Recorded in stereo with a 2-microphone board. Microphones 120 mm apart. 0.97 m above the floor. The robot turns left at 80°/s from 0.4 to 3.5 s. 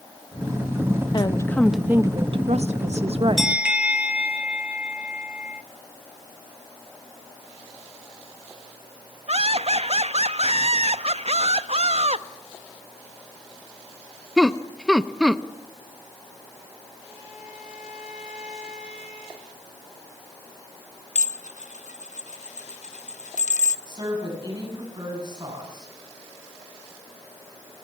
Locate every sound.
1.1 s a woman speaking: 45° left, 0.9 m; by 3.6 s 145° right, 0.9 m
3.4 s a bell: centre (ahead or behind), 0.6 m; by 5.6 s 10° right (ahead or behind), 0.6 m
9.3 s laughter: 55° right (ahead or behind), 0.9 m
14.4 s laughter: centre (ahead or behind), 0.7 m
17.1 s a violin: centre (ahead or behind), 9.5 m
21.1 s dishes clattering: 75° left (ahead or behind), 0.8 m
23.9 s a woman speaking: 35° right (ahead or behind), 8.5 m